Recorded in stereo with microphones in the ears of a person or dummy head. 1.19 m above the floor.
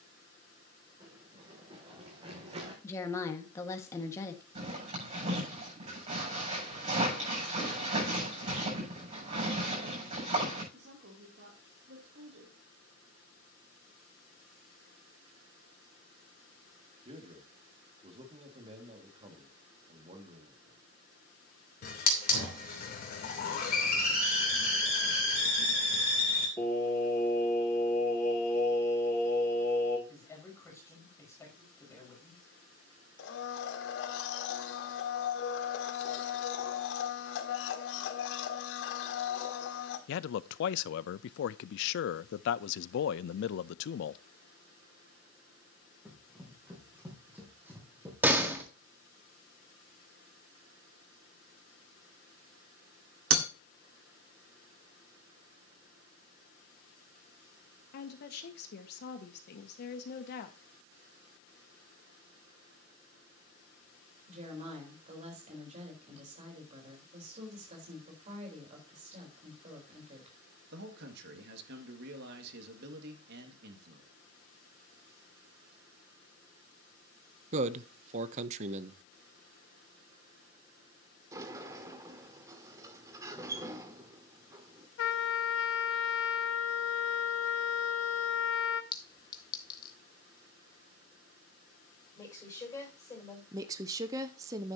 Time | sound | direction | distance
1.0 | running footsteps | 25° right (ahead or behind) | 4 m
2.8 | a woman speaking | 15° left (ahead or behind) | 1.7 m
4.5 | a zipper | 40° right (ahead or behind) | 8 m
10.7 | a woman speaking | 60° right (ahead or behind) | 3 m
17.1 | a man speaking | 35° right (ahead or behind) | 2 m
21.8 | a hiss | 55° left (ahead or behind) | 2.5 m
26.6 | singing | 20° left (ahead or behind) | 3 m
30.1 | a man speaking | 15° left (ahead or behind) | 5.5 m
33.2 | a blender | 65° left (ahead or behind) | 1.4 m
40.1 | a man speaking | 65° left (ahead or behind) | 0.6 m
46.0 | running footsteps | 10° right (ahead or behind) | 5 m
48.2 | a door slam | 10° right (ahead or behind) | 1.7 m
53.3 | breaking glass | 70° right (ahead or behind) | 1.5 m
57.9 | a woman speaking | 55° left (ahead or behind) | 1.6 m
64.3 | a woman speaking | 40° right (ahead or behind) | 4 m
70.7 | a man speaking | 60° right (ahead or behind) | 2.0 m
77.5 | a man speaking | 40° right (ahead or behind) | 0.7 m
81.3 | a sliding door | 15° right (ahead or behind) | 1.5 m
85.0 | a trumpet | 70° left (ahead or behind) | 1.0 m
88.9 | a clink | 25° left (ahead or behind) | 1.2 m
92.1 | a woman speaking | 15° left (ahead or behind) | 6 m
93.5 | a woman speaking | 20° right (ahead or behind) | 0.5 m